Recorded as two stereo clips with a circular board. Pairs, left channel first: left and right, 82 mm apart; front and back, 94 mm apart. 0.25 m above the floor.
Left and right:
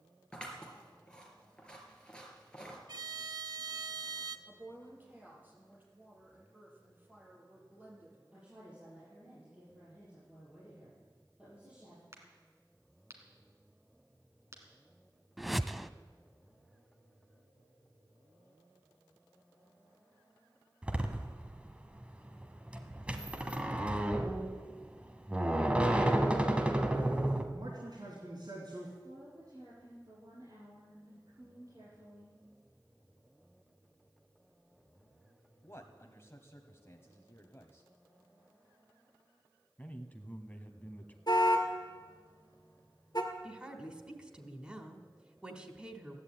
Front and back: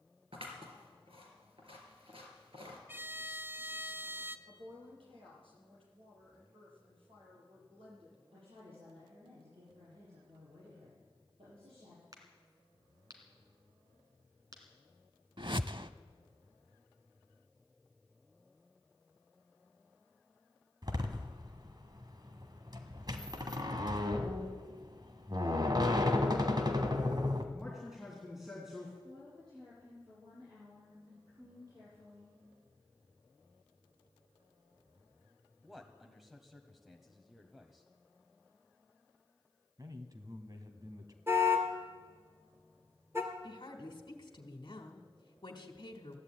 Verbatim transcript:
A boiling chaos in which water and earth and fire were blended. I tried to sound let her in to give her a hint of what awaited her, but Missus Shadow. Said so. Boil the terrapin for one hour and clean carefully. What, under such circumstances, is your advice? Many to whom they had been the ter- He hardly speaks to me now. When she paid her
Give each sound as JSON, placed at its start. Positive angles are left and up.
{"t": 0.3, "sound": "scissors", "azimuth_deg": 170, "distance_m": 3.0}
{"t": 2.9, "sound": "a violin", "azimuth_deg": -115, "distance_m": 0.7}
{"t": 4.5, "sound": "a woman speaking", "azimuth_deg": -155, "distance_m": 6.0}
{"t": 8.3, "sound": "a woman speaking", "azimuth_deg": -170, "distance_m": 8.0}
{"t": 12.1, "sound": "a crack", "azimuth_deg": -135, "distance_m": 2.5}
{"t": 15.4, "sound": "a whoosh", "azimuth_deg": 180, "distance_m": 0.5}
{"t": 20.8, "sound": "a door slam", "azimuth_deg": -160, "distance_m": 1.4}
{"t": 27.5, "sound": "a man speaking", "azimuth_deg": -95, "distance_m": 3.0}
{"t": 29.0, "sound": "a woman speaking", "azimuth_deg": -130, "distance_m": 7.0}
{"t": 35.6, "sound": "a man speaking", "azimuth_deg": 95, "distance_m": 1.1}
{"t": 39.8, "sound": "a man speaking", "azimuth_deg": 155, "distance_m": 1.4}
{"t": 41.3, "sound": "a car horn", "azimuth_deg": 120, "distance_m": 2.0}
{"t": 43.4, "sound": "a woman speaking", "azimuth_deg": -15, "distance_m": 1.6}